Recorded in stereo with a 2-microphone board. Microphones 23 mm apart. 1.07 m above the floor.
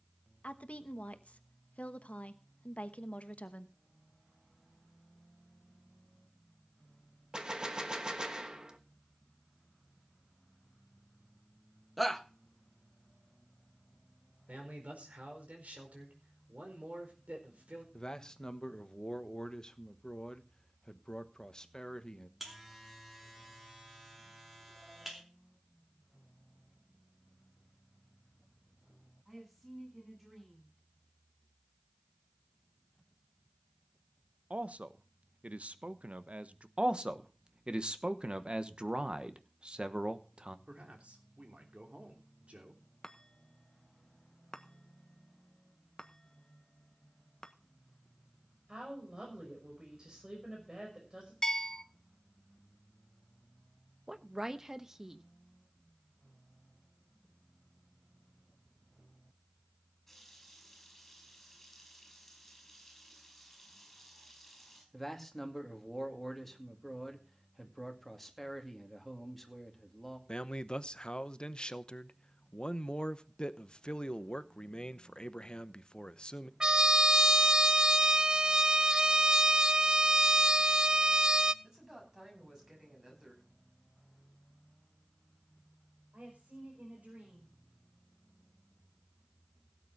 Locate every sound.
0.4 s a woman speaking: 70° left (ahead or behind), 1.0 m
7.3 s a gunshot: 30° right (ahead or behind), 1.2 m
12.0 s a shout: centre (ahead or behind), 1.1 m
14.5 s a man speaking: 80° right, 5 m
17.9 s a man speaking: 30° left (ahead or behind), 1.2 m
22.4 s a buzzer: 10° right (ahead or behind), 3 m
29.2 s a woman speaking: 10° right (ahead or behind), 8.5 m
34.5 s a man speaking: 65° right (ahead or behind), 0.8 m
36.8 s a man speaking: 40° right (ahead or behind), 1.1 m
40.7 s a man speaking: 65° right (ahead or behind), 3 m
43.0 s a chime: 30° left (ahead or behind), 1.2 m
48.7 s a woman speaking: 35° right (ahead or behind), 5.5 m
51.4 s a bell: 25° left (ahead or behind), 1.2 m
54.1 s a woman speaking: 20° right (ahead or behind), 1.0 m
60.1 s a running tap: 5° left (ahead or behind), 7.5 m
64.9 s a man speaking: 10° left (ahead or behind), 2.5 m
70.3 s a man speaking: 40° left (ahead or behind), 0.7 m
76.6 s a trumpet: 30° right (ahead or behind), 0.6 m
81.6 s a woman speaking: 25° right (ahead or behind), 7.5 m
86.1 s a woman speaking: 75° right (ahead or behind), 5 m